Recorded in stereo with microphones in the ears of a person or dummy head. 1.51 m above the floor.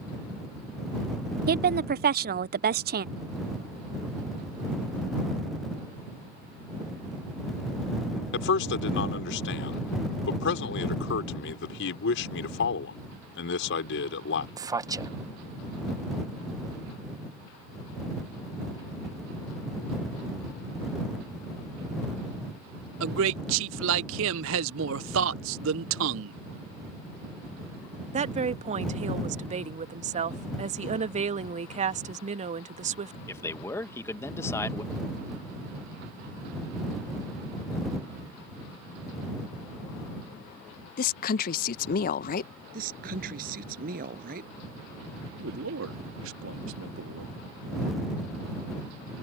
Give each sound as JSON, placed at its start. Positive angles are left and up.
{"t": 1.5, "sound": "a woman speaking", "side_deg": -50}
{"t": 8.3, "sound": "a man speaking", "side_deg": 70}
{"t": 14.6, "sound": "a man speaking", "side_deg": -25}
{"t": 23.0, "sound": "a man speaking", "side_deg": -65}
{"t": 28.1, "sound": "a woman speaking", "side_deg": -40}
{"t": 33.3, "sound": "a man speaking", "side_deg": 20}
{"t": 41.0, "sound": "a woman speaking", "side_deg": 50}
{"t": 42.7, "sound": "a woman speaking", "side_deg": -45}
{"t": 45.4, "sound": "a man speaking", "side_deg": -75}